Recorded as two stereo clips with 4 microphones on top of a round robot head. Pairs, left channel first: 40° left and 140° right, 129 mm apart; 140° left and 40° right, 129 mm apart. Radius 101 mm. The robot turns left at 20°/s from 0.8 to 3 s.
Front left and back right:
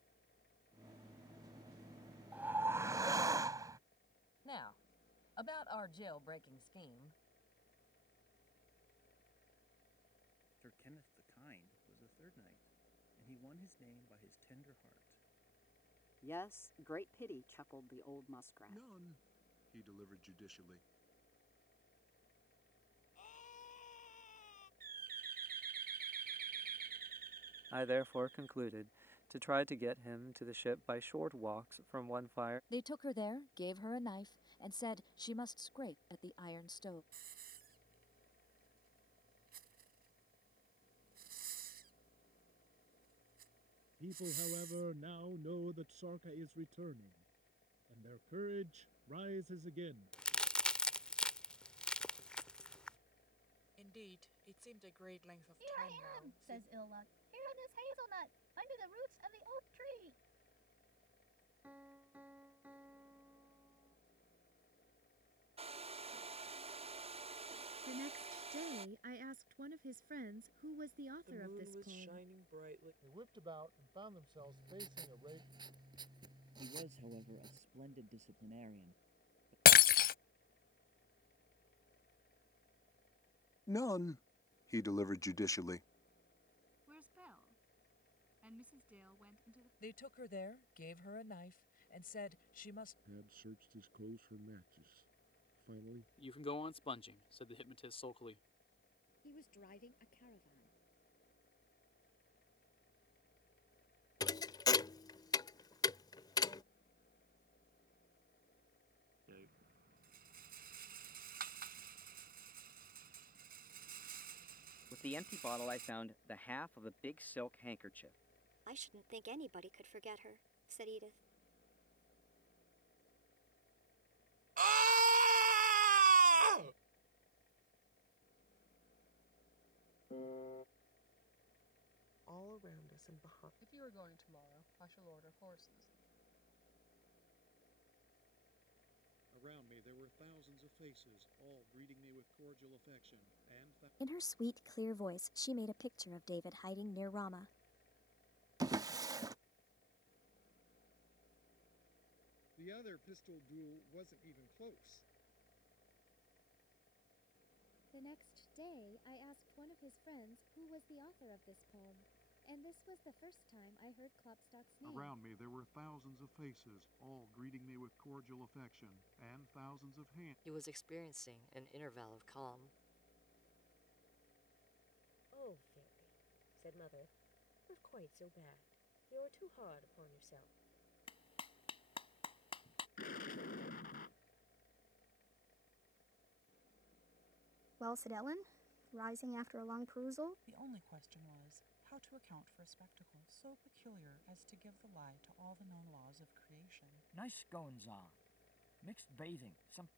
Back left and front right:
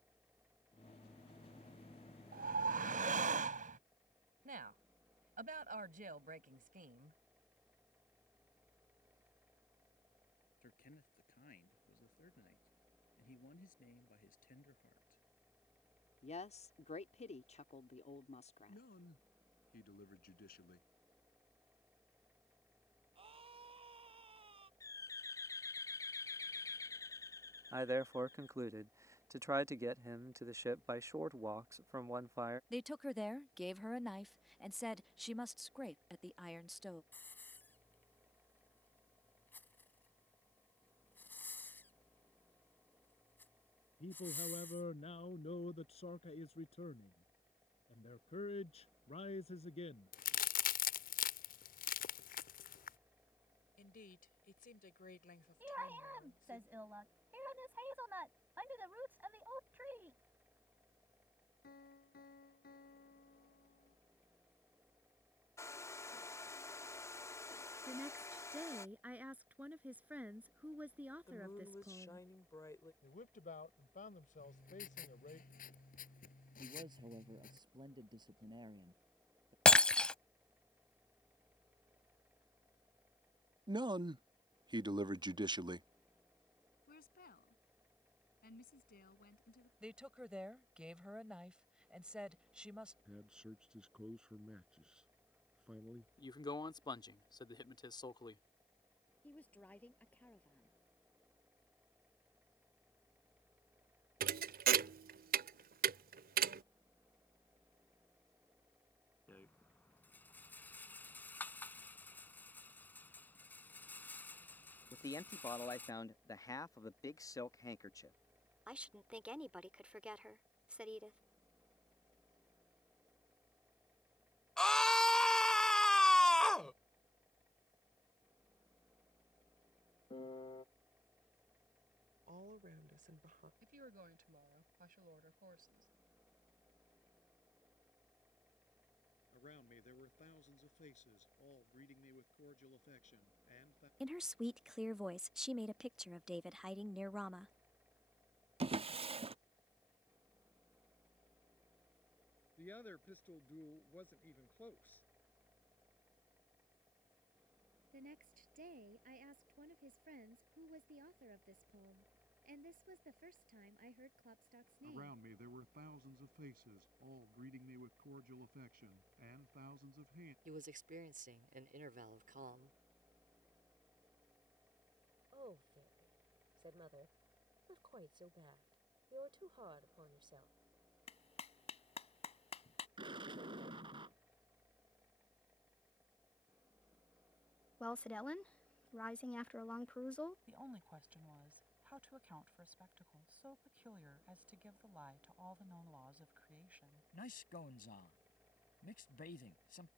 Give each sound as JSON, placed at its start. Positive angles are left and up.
{"t": 2.3, "sound": "a whoosh", "azimuth_deg": -60}
{"t": 4.5, "sound": "a woman speaking", "azimuth_deg": -15}
{"t": 10.6, "sound": "a man speaking", "azimuth_deg": 115}
{"t": 16.2, "sound": "a woman speaking", "azimuth_deg": 110}
{"t": 18.7, "sound": "a man speaking", "azimuth_deg": 135}
{"t": 23.1, "sound": "a scream", "azimuth_deg": 10}
{"t": 24.8, "sound": "a bird", "azimuth_deg": -150}
{"t": 27.7, "sound": "a man speaking", "azimuth_deg": -85}
{"t": 32.7, "sound": "a woman speaking", "azimuth_deg": 45}
{"t": 37.1, "sound": "a hiss", "azimuth_deg": -145}
{"t": 44.0, "sound": "a man speaking", "azimuth_deg": -175}
{"t": 50.1, "sound": "a crack", "azimuth_deg": 125}
{"t": 53.8, "sound": "a woman speaking", "azimuth_deg": 130}
{"t": 55.6, "sound": "a woman speaking", "azimuth_deg": -120}
{"t": 61.6, "sound": "a piano", "azimuth_deg": 140}
{"t": 65.6, "sound": "a hair dryer", "azimuth_deg": -155}
{"t": 67.9, "sound": "a woman speaking", "azimuth_deg": -120}
{"t": 71.3, "sound": "a woman speaking", "azimuth_deg": -155}
{"t": 73.0, "sound": "a man speaking", "azimuth_deg": 165}
{"t": 74.4, "sound": "writing", "azimuth_deg": 160}
{"t": 76.6, "sound": "a man speaking", "azimuth_deg": -100}
{"t": 79.7, "sound": "breaking glass", "azimuth_deg": 55}
{"t": 83.7, "sound": "a man speaking", "azimuth_deg": -10}
{"t": 86.9, "sound": "a woman speaking", "azimuth_deg": 140}
{"t": 89.8, "sound": "a woman speaking", "azimuth_deg": 45}
{"t": 93.0, "sound": "a man speaking", "azimuth_deg": -125}
{"t": 96.2, "sound": "a man speaking", "azimuth_deg": 85}
{"t": 99.2, "sound": "a woman speaking", "azimuth_deg": 60}
{"t": 104.2, "sound": "a thud", "azimuth_deg": -20}
{"t": 109.3, "sound": "a rattle", "azimuth_deg": -145}
{"t": 114.9, "sound": "a man speaking", "azimuth_deg": 105}
{"t": 118.7, "sound": "a woman speaking", "azimuth_deg": -120}
{"t": 124.6, "sound": "a scream", "azimuth_deg": -135}
{"t": 130.1, "sound": "a piano", "azimuth_deg": 85}
{"t": 132.3, "sound": "a woman speaking", "azimuth_deg": -20}
{"t": 133.6, "sound": "a woman speaking", "azimuth_deg": -20}
{"t": 139.3, "sound": "a man speaking", "azimuth_deg": 175}
{"t": 144.0, "sound": "a woman speaking", "azimuth_deg": 40}
{"t": 148.6, "sound": "a drawer", "azimuth_deg": -80}
{"t": 152.6, "sound": "a woman speaking", "azimuth_deg": 60}
{"t": 157.9, "sound": "a woman speaking", "azimuth_deg": -20}
{"t": 164.8, "sound": "a man speaking", "azimuth_deg": -50}
{"t": 170.4, "sound": "a man speaking", "azimuth_deg": -45}
{"t": 175.3, "sound": "a woman speaking", "azimuth_deg": 15}
{"t": 181.1, "sound": "a clap", "azimuth_deg": 95}
{"t": 183.0, "sound": "an explosion", "azimuth_deg": 15}
{"t": 187.8, "sound": "a woman speaking", "azimuth_deg": -155}
{"t": 190.5, "sound": "a woman speaking", "azimuth_deg": -120}
{"t": 197.1, "sound": "a man speaking", "azimuth_deg": 120}